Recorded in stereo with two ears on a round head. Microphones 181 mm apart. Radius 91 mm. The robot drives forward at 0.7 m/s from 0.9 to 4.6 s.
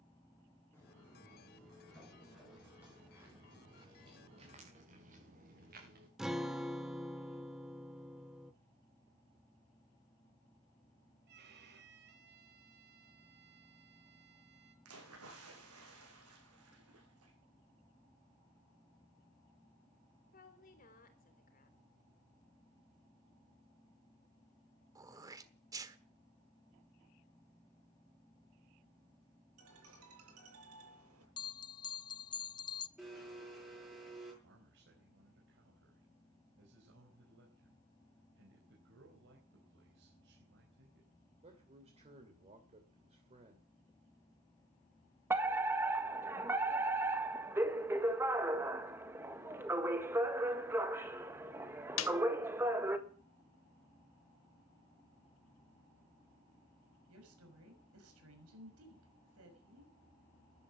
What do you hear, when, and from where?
0.7 s footsteps: 10° left (ahead or behind), 9 m; by 6.1 s 50° right (ahead or behind), 6.5 m
6.2 s a guitar: centre (ahead or behind), 0.7 m
11.3 s a violin: 60° right (ahead or behind), 3.5 m
14.8 s a splash: 80° right, 7 m
20.3 s a woman speaking: 45° left (ahead or behind), 3.5 m
24.9 s throat clearing: 20° right (ahead or behind), 1.3 m
29.6 s a ringtone: 80° right, 9.5 m
31.4 s a bell: 25° left (ahead or behind), 0.6 m
33.0 s a blender: centre (ahead or behind), 9 m
34.4 s a man speaking: 65° right (ahead or behind), 4.5 m
41.4 s a man speaking: 35° right (ahead or behind), 2.5 m
45.3 s a fire alarm: 10° right (ahead or behind), 1.6 m
52.0 s a snare drum: 75° left (ahead or behind), 1.3 m
57.1 s a woman speaking: 80° right, 6 m